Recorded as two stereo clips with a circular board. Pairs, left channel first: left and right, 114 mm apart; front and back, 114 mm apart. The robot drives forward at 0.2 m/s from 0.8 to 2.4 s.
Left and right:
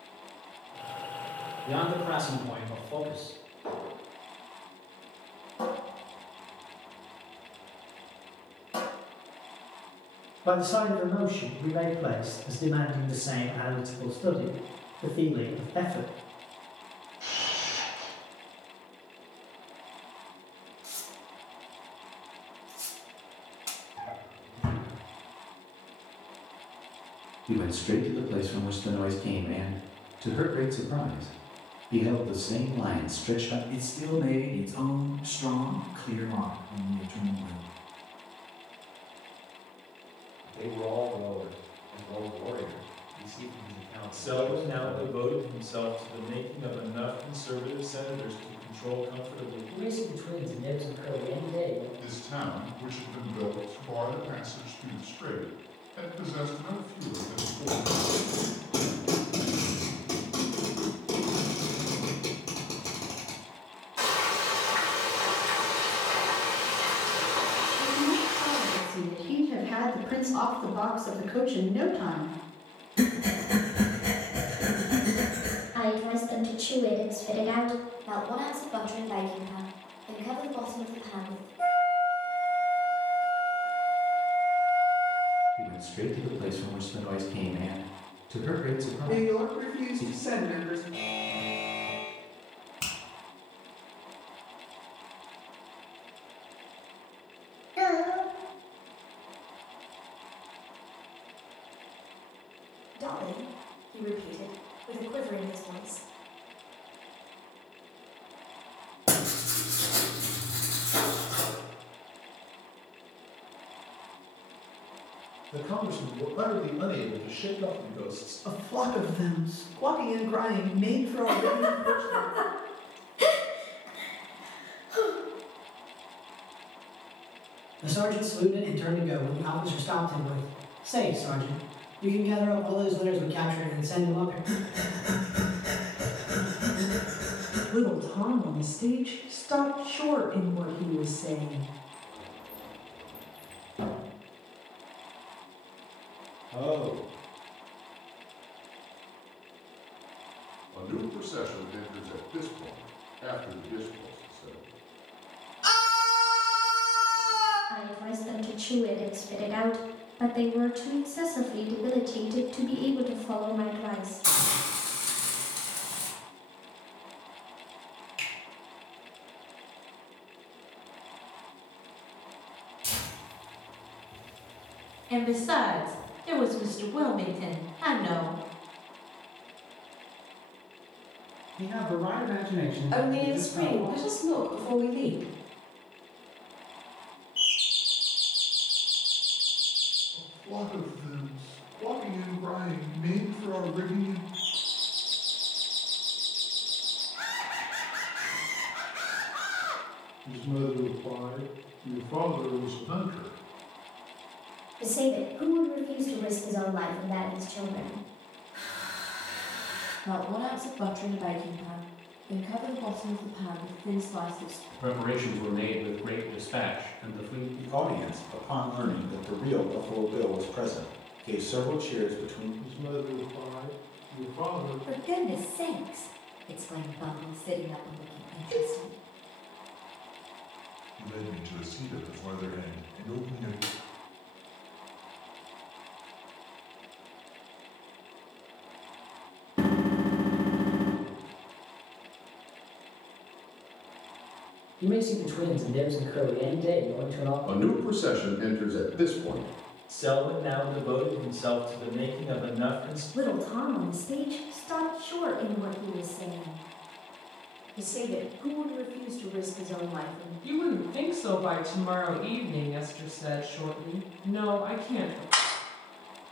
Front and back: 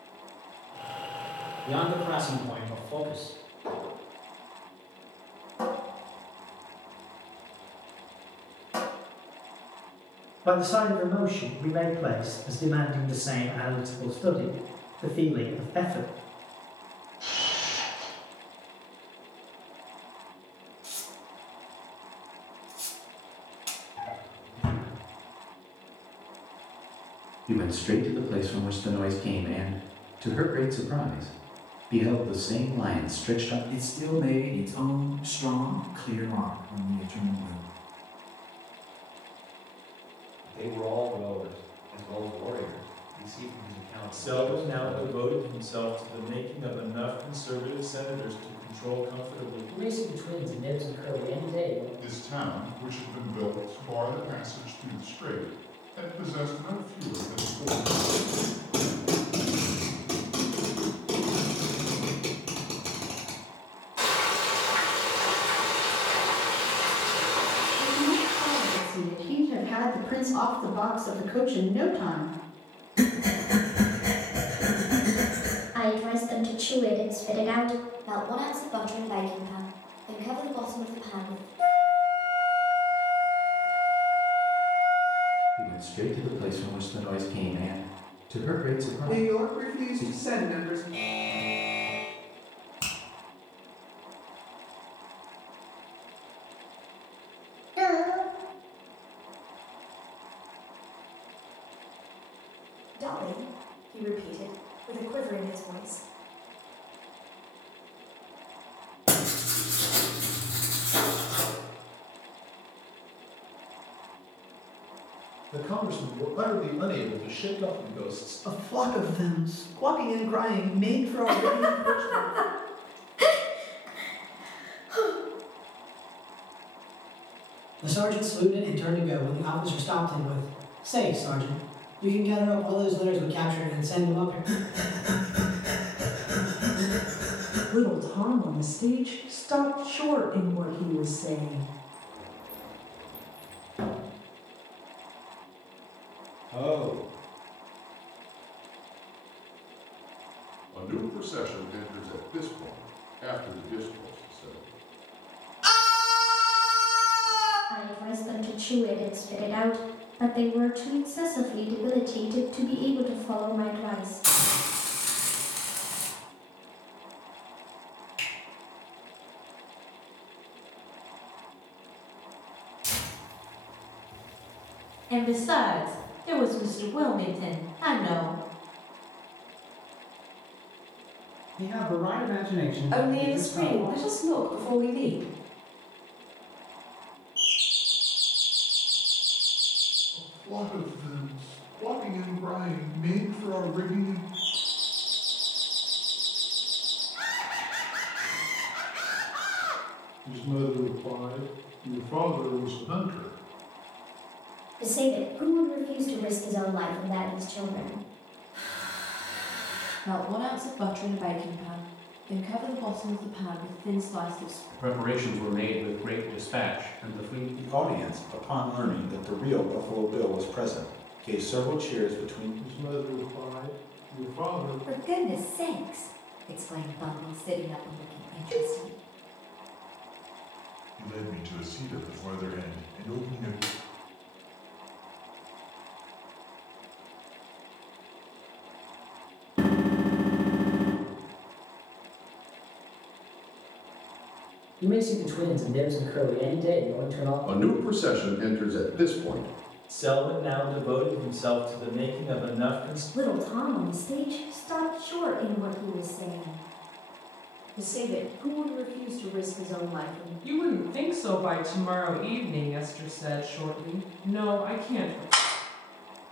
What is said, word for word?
beyond the crossing point of focus. By the side of emotion, we may place, as demanding the same analytical study, the feeling of effort. He went straight to the place from which the noise came and, to her great surprise, beheld the same lion stretched up. It still made its own strong, clear mark on the eternal will. They were all rowers, as well as warriors. We see from his account. Selden now devoted himself to the making of enough conservative senators to control comfortably. The race between the nibs of Curly and Dale. This town, which had been built to bar the passage through the strait, had possessed no fewer than four. He'd have had the prince off the box of the coach in no time. I advised them to chew it and spit it out. Melt one ounce of butter in a baking pan and cover the bottom of the pan with He went straight to the place from which the noise came and, to her great surprise, New York refused to send members. Dolly, he repeated, with a quiver in his voice. The congressmen were utterly unable to shake off the ghosts. A flock of them, squawking and crying, made for our ready person. The sergeant saluted and turned to go when the officer stopped him with, "Say, Sergeant, you can gather up all those letters we captured and send them up here." Little Tom on the stage stopped short in what he was saying. Oh. A new procession enters at this point, after the discourse is settled. I advised them to chew it and spit it out, but they were too excessively debilitated to be able to follow my advice. And besides, there was Mister Wilmington, I know. You have the right imagination. Only in the spring, let us look before we leap. A flock of them, squawking and crying, made for our rigging. His mother replied, "Your father was a hunter." To say that who would refuse to risk his own life and that of his children? Melt one ounce of butter in a baking pan, then cover the bottom of the pan with thin slices. Preparations were made with great dispatch, and the food... The audience, upon learning that the real Buffalo Bill was present, gave several cheers between... His mother replied, "Your father..." "For goodness sakes," exclaimed Bumble, sitting up and looking interested. He led me to a seat at the farther end, and opening a... You may see the twins and Nibs and Curly any day going to an office. A new procession enters at this point. Selden now devoted himself to the making of enough... Cons- Little Tom on the stage stopped short in what he was saying. To say that who would refuse to risk his own life? And... "You wouldn't think so by tomorrow evening," Esther said shortly. "No, I can't."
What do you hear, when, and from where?
1.6 s a man speaking: 165° right, 1.8 m; by 3.4 s 170° right, 2.0 m
3.6 s a clink: 175° right, 1.8 m
5.6 s a cupboard door: 115° left, 1.1 m
10.4 s a man speaking: 100° left, 1.5 m
17.2 s a camera shutter: 140° right, 1.0 m
20.8 s tearing paper: 150° right, 0.5 m
24.0 s a drawer: 40° right, 0.9 m
27.5 s a man speaking: 100° left, 1.3 m
33.7 s a man speaking: 165° left, 1.5 m
40.5 s a man speaking: 140° left, 1.6 m
44.1 s a man speaking: 165° right, 1.0 m
49.7 s a man speaking: 165° right, 1.7 m
52.0 s a man speaking: straight behind, 1.4 m
57.0 s tape being pulled: 150° left, 1.4 m
64.0 s frying: 140° right, 2.0 m
67.8 s a woman speaking: 30° right, 1.3 m
73.0 s breathing: 125° right, 0.8 m
75.7 s a woman speaking: 125° left, 1.6 m
78.1 s a woman speaking: 145° right, 1.0 m
81.6 s a flute: 160° left, 0.8 m
85.6 s a man speaking: 30° right, 1.2 m
89.0 s a woman speaking: 160° right, 1.2 m
90.9 s a buzzer: 55° right, 1.0 m
92.8 s a finger snap: straight ahead, 1.0 m
97.8 s a child speaking: 150° left, 0.8 m
102.9 s a woman speaking: 165° left, 1.1 m
109.1 s writing: 130° right, 0.9 m
115.5 s a man speaking: 70° left, 1.0 m
118.5 s a man speaking: 65° left, 1.0 m
121.3 s a giggle: 100° left, 1.0 m
127.8 s a man speaking: 160° right, 1.7 m
134.4 s breathing: 175° left, 1.5 m
137.7 s a woman speaking: 160° left, 1.2 m
141.9 s a sliding door: 95° right, 0.7 m
146.5 s a man speaking: 120° right, 1.7 m
150.7 s a man speaking: 120° right, 1.1 m
155.6 s a scream: 95° left, 1.2 m
157.7 s a woman speaking: 10° right, 1.0 m
164.2 s a hiss: 90° right, 0.9 m
168.2 s a finger snap: 170° right, 1.4 m
172.8 s tearing paper: 120° right, 1.1 m
175.1 s a woman speaking: 10° right, 1.0 m
181.6 s a man speaking: 45° right, 1.2 m
182.9 s a woman speaking: 125° left, 1.4 m
187.4 s a doorbell: 35° right, 1.8 m
190.1 s a man speaking: 145° right, 1.9 m
194.3 s a doorbell: 120° left, 1.7 m
197.2 s laughter: 115° right, 0.9 m
200.2 s a man speaking: 110° left, 1.6 m
204.8 s a woman speaking: 150° right, 2.0 m
208.5 s crushing: 175° left, 1.8 m
210.1 s a woman speaking: 95° left, 1.3 m
214.7 s a man speaking: 130° left, 1.8 m
217.6 s a man speaking: 75° left, 0.9 m
222.6 s a man speaking: 120° left, 1.3 m
224.9 s a woman speaking: 135° left, 1.3 m
228.5 s a cowbell: 80° right, 0.5 m
231.0 s a man speaking: 110° left, 0.9 m
233.6 s a snare drum: 95° right, 0.5 m
239.6 s a gunshot: 135° right, 0.8 m
244.8 s a man speaking: 160° left, 1.2 m
247.4 s a man speaking: 125° left, 1.0 m
249.9 s a man speaking: 165° left, 1.8 m
253.1 s a woman speaking: straight ahead, 0.9 m
257.8 s a woman speaking: 175° right, 1.5 m
260.4 s a woman speaking: 135° left, 1.7 m
265.3 s a camera shutter: 145° right, 1.7 m